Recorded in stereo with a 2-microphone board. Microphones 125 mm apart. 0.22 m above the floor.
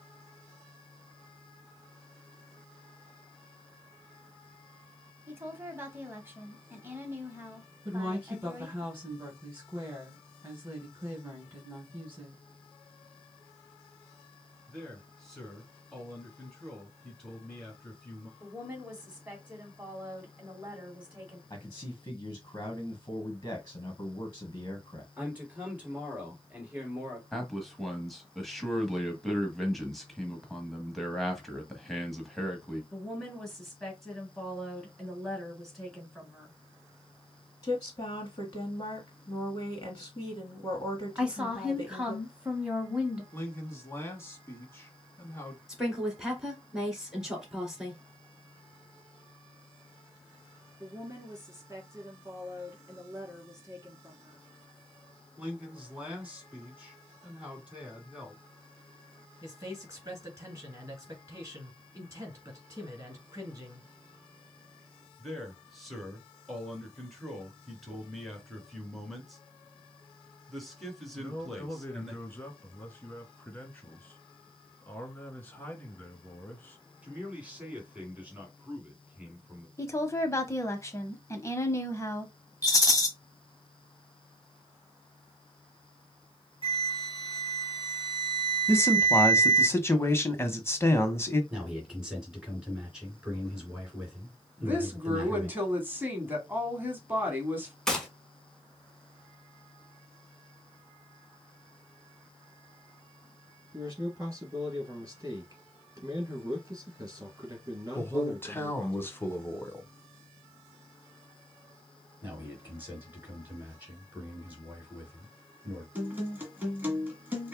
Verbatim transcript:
He told her about the election, and Anna knew how. But why keep up a house in Berkeley Square, as Lady Clavering did not use it? There, sir, all under control, he told me after a few months. The woman was suspected and followed, and the letter was taken. I could see figures crowding the forward decks and upper works of the aircraft. I'm to come tomorrow and hear more of... Hapless ones, assuredly a bitter vengeance came upon them thereafter at the hands of Heracles. The woman was suspected and followed, and the letter was taken from her. Ships bound for Denmark, Norway, and Sweden were ordered to I saw him come England. From your window. Lincoln's last speech, and how... Sprinkle with pepper, mace, and chopped parsley. The woman was suspected and followed, and the letter was taken from her. Lincoln's last speech, and how Tad helped. His face expressed attention and expectation, intent but timid and cringing. There, sir. All under control, he told me after a few moments. The skiff is in no place. No elevator and goes up unless you have credentials. Our man is hiding there, Boris. To merely say a thing does not prove it came from the... He told her about the election, and Anna knew how... This implies that the situation as it stands, it... Now he had consented to come to Matching, bringing his wife with him. This grew until it seemed that all his body was... There is no possibility of a mistake. The man who wrote this epistle could have been none other. The whole town was full of oil. Now he had consented to come to Matching, bringing his wife with him. Nor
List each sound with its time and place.
5.3 s a woman speaking: 15° right (ahead or behind), 1.4 m
7.8 s a woman speaking: 20° right (ahead or behind), 3 m
14.7 s a man speaking: 5° left (ahead or behind), 2.5 m
18.4 s a woman speaking: 15° right (ahead or behind), 2 m
21.5 s a man speaking: 30° left (ahead or behind), 1.8 m
25.2 s a man speaking: 10° right (ahead or behind), 3 m
27.3 s a man speaking: centre (ahead or behind), 1.2 m
32.9 s a woman speaking: centre (ahead or behind), 3 m
37.6 s a woman speaking: 30° left (ahead or behind), 1.7 m
41.1 s a woman speaking: 10° right (ahead or behind), 1.4 m
43.3 s a man speaking: 20° left (ahead or behind), 1.5 m
45.7 s a woman speaking: 5° right (ahead or behind), 2.5 m
50.8 s a woman speaking: 20° right (ahead or behind), 3 m
55.4 s a man speaking: 10° right (ahead or behind), 2.5 m
59.4 s a man speaking: 25° right (ahead or behind), 2.5 m
65.2 s a man speaking: centre (ahead or behind), 2.5 m
71.2 s a man speaking: 15° left (ahead or behind), 2.5 m
77.0 s a man speaking: 10° right (ahead or behind), 2.5 m
79.8 s a woman speaking: 25° left (ahead or behind), 1.0 m
82.6 s a rattle: 25° left (ahead or behind), 1.7 m
86.6 s a flute: 40° left (ahead or behind), 1.5 m
88.7 s a man speaking: 20° left (ahead or behind), 1.1 m
91.5 s a man speaking: 5° right (ahead or behind), 3.5 m
94.6 s a woman speaking: 15° right (ahead or behind), 1.9 m
97.9 s a gunshot: 5° left (ahead or behind), 1.7 m
103.7 s a man speaking: 25° right (ahead or behind), 3 m
108.0 s a man speaking: 20° left (ahead or behind), 1.2 m
112.2 s a man speaking: 15° right (ahead or behind), 3 m
116.0 s a guitar: 15° right (ahead or behind), 1.7 m